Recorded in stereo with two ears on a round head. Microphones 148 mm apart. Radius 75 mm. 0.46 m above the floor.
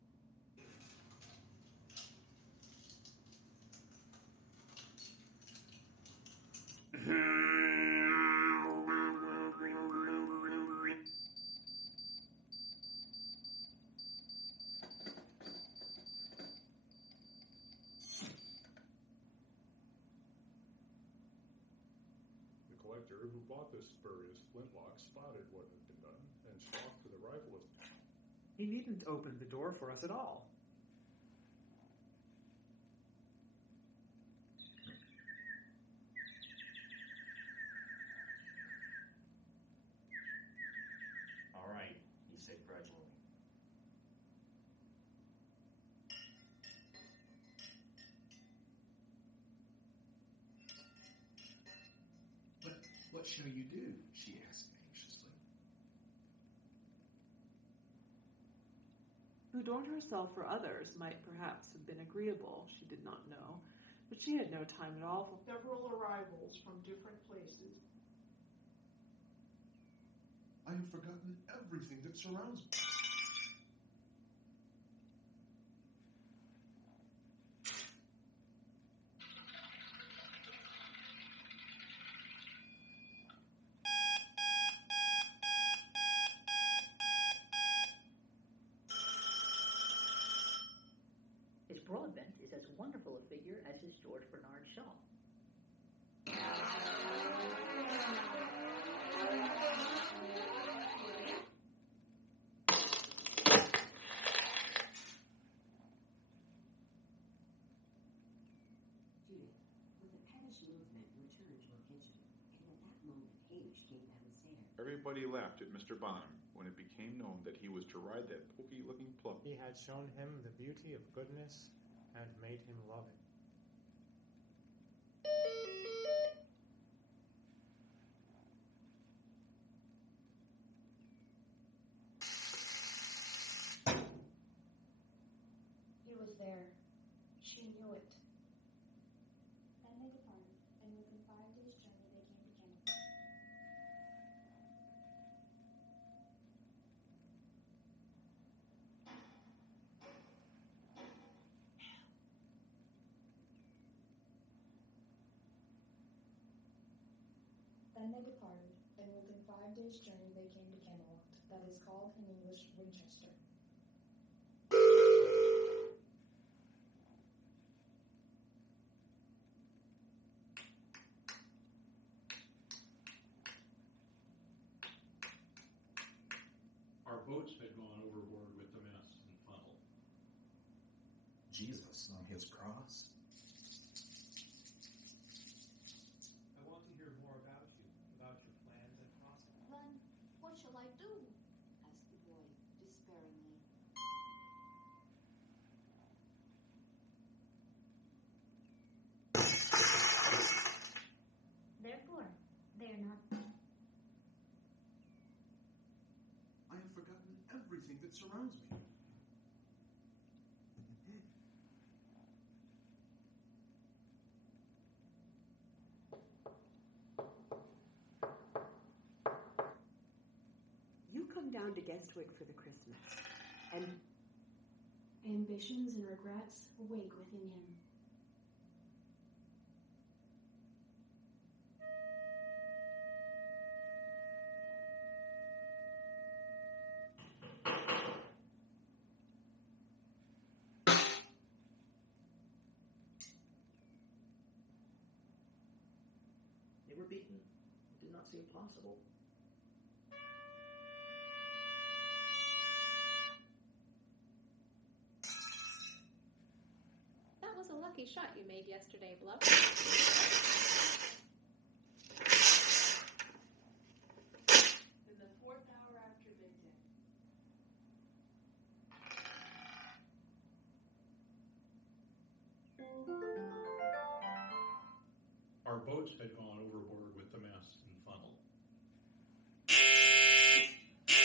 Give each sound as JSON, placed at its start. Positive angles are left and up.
{"t": 0.6, "sound": "keys jangling", "side_deg": 40, "distance_m": 5.5}
{"t": 6.9, "sound": "singing", "side_deg": -20, "distance_m": 0.5}
{"t": 11.1, "sound": "an alarm clock", "side_deg": 60, "distance_m": 1.0}
{"t": 18.0, "sound": "a thud", "side_deg": 40, "distance_m": 2.0}
{"t": 22.7, "sound": "a man speaking", "side_deg": -30, "distance_m": 0.9}
{"t": 26.6, "sound": "crushing", "side_deg": 15, "distance_m": 4.5}
{"t": 28.6, "sound": "a man speaking", "side_deg": 15, "distance_m": 0.9}
{"t": 34.6, "sound": "a bird", "side_deg": 15, "distance_m": 3.5}
{"t": 41.5, "sound": "a man speaking", "side_deg": 20, "distance_m": 3.5}
{"t": 46.1, "sound": "a clink", "side_deg": 35, "distance_m": 5.5}
{"t": 52.6, "sound": "a man speaking", "side_deg": 55, "distance_m": 3.0}
{"t": 59.5, "sound": "a woman speaking", "side_deg": -15, "distance_m": 0.9}
{"t": 65.5, "sound": "a woman speaking", "side_deg": 30, "distance_m": 3.5}
{"t": 70.7, "sound": "a man speaking", "side_deg": -25, "distance_m": 1.3}
{"t": 72.7, "sound": "dishes clattering", "side_deg": 40, "distance_m": 1.0}
{"t": 77.6, "sound": "tearing paper", "side_deg": -45, "distance_m": 1.6}
{"t": 79.2, "sound": "typing on a keyboard", "side_deg": 70, "distance_m": 1.7}
{"t": 83.8, "sound": "an alarm clock", "side_deg": 0, "distance_m": 1.0}
{"t": 88.9, "sound": "a phone ringing", "side_deg": 40, "distance_m": 5.0}
{"t": 91.7, "sound": "a man speaking", "side_deg": -10, "distance_m": 1.1}
{"t": 96.3, "sound": "a zipper", "side_deg": 45, "distance_m": 2.5}
{"t": 102.7, "sound": "a crack", "side_deg": 5, "distance_m": 0.9}
{"t": 104.9, "sound": "tearing paper", "side_deg": 45, "distance_m": 2.5}
{"t": 109.2, "sound": "a woman speaking", "side_deg": 40, "distance_m": 3.5}
{"t": 114.8, "sound": "a man speaking", "side_deg": -5, "distance_m": 0.9}
{"t": 119.4, "sound": "a man speaking", "side_deg": -25, "distance_m": 0.9}
{"t": 125.2, "sound": "a doorbell", "side_deg": 5, "distance_m": 1.7}
{"t": 132.2, "sound": "frying", "side_deg": 20, "distance_m": 0.8}
{"t": 133.9, "sound": "a thud", "side_deg": 40, "distance_m": 5.0}
{"t": 136.1, "sound": "a woman speaking", "side_deg": 30, "distance_m": 2.0}
{"t": 139.8, "sound": "a woman speaking", "side_deg": 35, "distance_m": 3.0}
{"t": 142.9, "sound": "a clink", "side_deg": 20, "distance_m": 4.0}
{"t": 149.1, "sound": "ticking", "side_deg": 30, "distance_m": 5.0}
{"t": 151.8, "sound": "whispering", "side_deg": 40, "distance_m": 1.2}
{"t": 157.9, "sound": "a woman speaking", "side_deg": 25, "distance_m": 1.7}
{"t": 164.7, "sound": "an alarm", "side_deg": 20, "distance_m": 4.0}
{"t": 170.6, "sound": "a clap", "side_deg": 10, "distance_m": 3.0}
{"t": 177.1, "sound": "a man speaking", "side_deg": 30, "distance_m": 4.0}
{"t": 181.5, "sound": "a man speaking", "side_deg": 25, "distance_m": 3.0}
{"t": 183.3, "sound": "crumpling", "side_deg": 15, "distance_m": 4.5}
{"t": 186.6, "sound": "a man speaking", "side_deg": 45, "distance_m": 2.5}
{"t": 189.6, "sound": "a woman speaking", "side_deg": 20, "distance_m": 4.5}
{"t": 194.0, "sound": "a piano", "side_deg": 55, "distance_m": 2.5}
{"t": 199.3, "sound": "breaking glass", "side_deg": 15, "distance_m": 0.7}
{"t": 201.8, "sound": "a woman speaking", "side_deg": 10, "distance_m": 1.8}
{"t": 203.3, "sound": "a snare drum", "side_deg": 60, "distance_m": 2.5}
{"t": 206.7, "sound": "a man speaking", "side_deg": 20, "distance_m": 4.5}
{"t": 208.7, "sound": "an explosion", "side_deg": 15, "distance_m": 2.5}
{"t": 210.8, "sound": "breathing", "side_deg": 15, "distance_m": 0.7}
{"t": 216.1, "sound": "knocking", "side_deg": 30, "distance_m": 0.5}
{"t": 221.1, "sound": "a woman speaking", "side_deg": 15, "distance_m": 1.0}
{"t": 222.9, "sound": "a dropped coin", "side_deg": 20, "distance_m": 3.5}
{"t": 225.2, "sound": "a woman speaking", "side_deg": 20, "distance_m": 4.5}
{"t": 231.8, "sound": "a flute", "side_deg": -60, "distance_m": 1.0}
{"t": 237.2, "sound": "hammering", "side_deg": 15, "distance_m": 2.5}
{"t": 240.9, "sound": "a snare drum", "side_deg": 65, "distance_m": 0.7}
{"t": 243.2, "sound": "cutlery clinking", "side_deg": 15, "distance_m": 5.0}
{"t": 246.9, "sound": "a man speaking", "side_deg": 15, "distance_m": 5.0}
{"t": 250.1, "sound": "a trumpet", "side_deg": 40, "distance_m": 1.2}
{"t": 255.2, "sound": "dishes clattering", "side_deg": 20, "distance_m": 1.9}
{"t": 257.4, "sound": "a woman speaking", "side_deg": -35, "distance_m": 1.0}
{"t": 259.4, "sound": "tearing paper", "side_deg": -45, "distance_m": 0.6}
{"t": 265.1, "sound": "a woman speaking", "side_deg": 45, "distance_m": 3.0}
{"t": 268.9, "sound": "a dropped coin", "side_deg": 5, "distance_m": 1.9}
{"t": 272.8, "sound": "a ringtone", "side_deg": 15, "distance_m": 4.0}
{"t": 275.6, "sound": "a man speaking", "side_deg": 55, "distance_m": 2.5}
{"t": 279.7, "sound": "an alarm", "side_deg": 0, "distance_m": 2.0}